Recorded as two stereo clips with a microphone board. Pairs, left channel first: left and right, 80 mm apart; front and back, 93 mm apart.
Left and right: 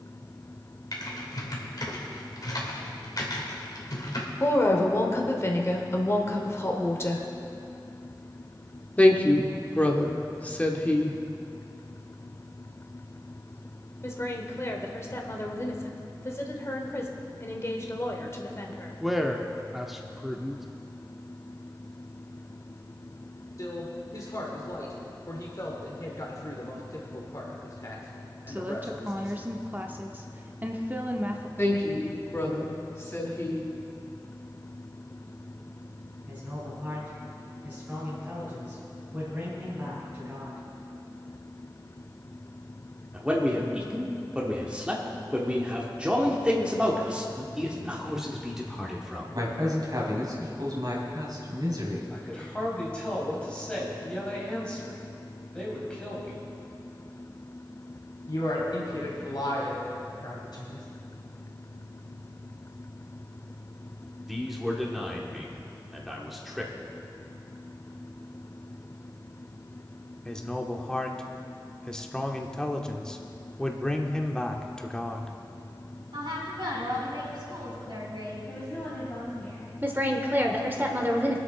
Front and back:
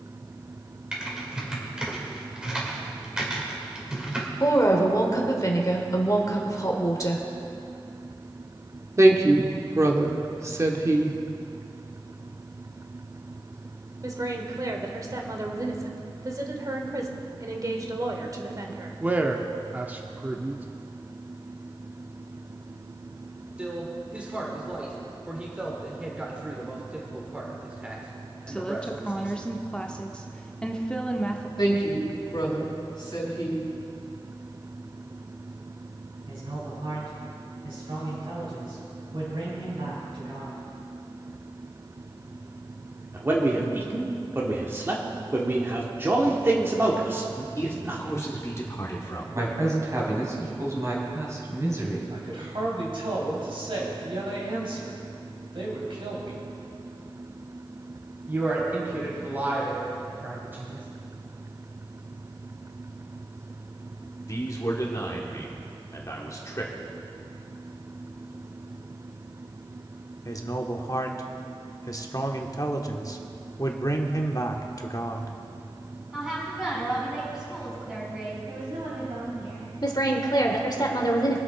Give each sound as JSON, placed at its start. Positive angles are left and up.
{"t": 0.9, "sound": "typing on a keyboard", "azimuth_deg": 100, "distance_m": 2.0}
{"t": 4.4, "sound": "a woman speaking", "azimuth_deg": 40, "distance_m": 1.6}
{"t": 9.0, "sound": "a woman speaking", "azimuth_deg": 150, "distance_m": 1.1}
{"t": 14.0, "sound": "a woman speaking", "azimuth_deg": 135, "distance_m": 1.4}
{"t": 19.0, "sound": "a man speaking", "azimuth_deg": -170, "distance_m": 0.7}
{"t": 23.6, "sound": "a man speaking", "azimuth_deg": 110, "distance_m": 1.6}
{"t": 28.5, "sound": "a woman speaking", "azimuth_deg": -65, "distance_m": 0.7}
{"t": 31.6, "sound": "a woman speaking", "azimuth_deg": 30, "distance_m": 4.0}
{"t": 36.3, "sound": "a man speaking", "azimuth_deg": -160, "distance_m": 5.0}
{"t": 43.1, "sound": "a man speaking", "azimuth_deg": -150, "distance_m": 1.4}
{"t": 47.4, "sound": "a man speaking", "azimuth_deg": -10, "distance_m": 1.4}
{"t": 49.4, "sound": "a man speaking", "azimuth_deg": -125, "distance_m": 3.0}
{"t": 52.1, "sound": "a man speaking", "azimuth_deg": 165, "distance_m": 3.5}
{"t": 58.3, "sound": "a man speaking", "azimuth_deg": 110, "distance_m": 3.0}
{"t": 64.3, "sound": "a man speaking", "azimuth_deg": -5, "distance_m": 1.5}
{"t": 70.2, "sound": "a man speaking", "azimuth_deg": 10, "distance_m": 1.0}
{"t": 76.1, "sound": "a woman speaking", "azimuth_deg": -95, "distance_m": 4.5}
{"t": 78.5, "sound": "a woman speaking", "azimuth_deg": 155, "distance_m": 3.0}
{"t": 79.8, "sound": "a woman speaking", "azimuth_deg": -30, "distance_m": 1.2}